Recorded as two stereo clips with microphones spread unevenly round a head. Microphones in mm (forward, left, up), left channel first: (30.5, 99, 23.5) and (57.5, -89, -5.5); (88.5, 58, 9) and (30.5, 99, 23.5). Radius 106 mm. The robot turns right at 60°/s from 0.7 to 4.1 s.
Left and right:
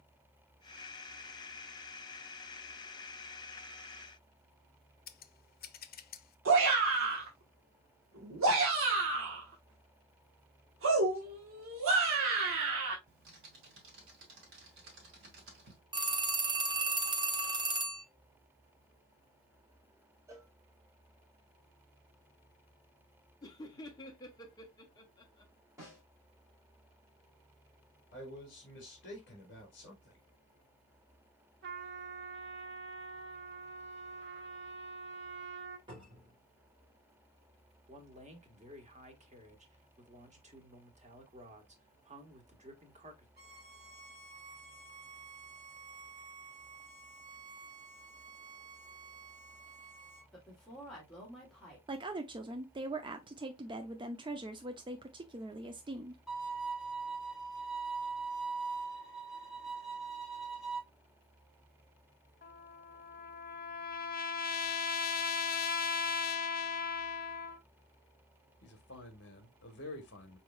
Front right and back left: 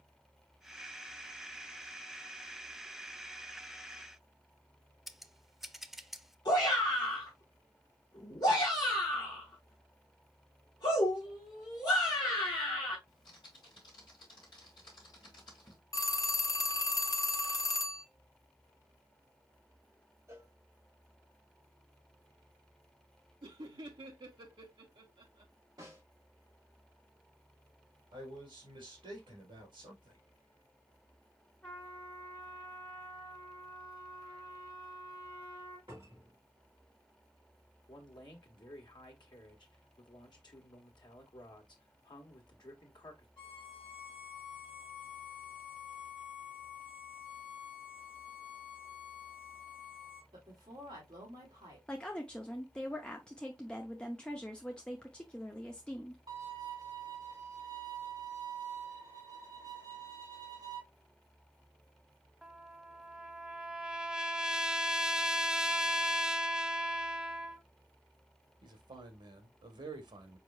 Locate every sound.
5.1 s scissors: 55° left, 0.6 m
6.5 s a shout: 80° right, 1.2 m
13.1 s typing on a keyboard: 80° right, 2 m
15.9 s a phone ringing: 15° right, 0.7 m
20.3 s a cowbell: 150° right, 0.7 m
23.4 s laughter: 175° left, 0.8 m
25.8 s a snare drum: 160° right, 3 m
28.1 s a man speaking: 145° left, 2.5 m
31.6 s a trumpet: 110° right, 0.6 m
35.9 s a cupboard door: 150° right, 2.5 m
37.9 s a man speaking: 30° right, 1.4 m
43.4 s a violin: 45° right, 1.7 m
50.3 s a woman speaking: 175° right, 2 m
51.9 s a woman speaking: 80° right, 0.5 m
56.3 s a violin: 175° right, 2 m
62.4 s a trumpet: 55° left, 0.8 m
68.6 s a man speaking: 140° left, 1.2 m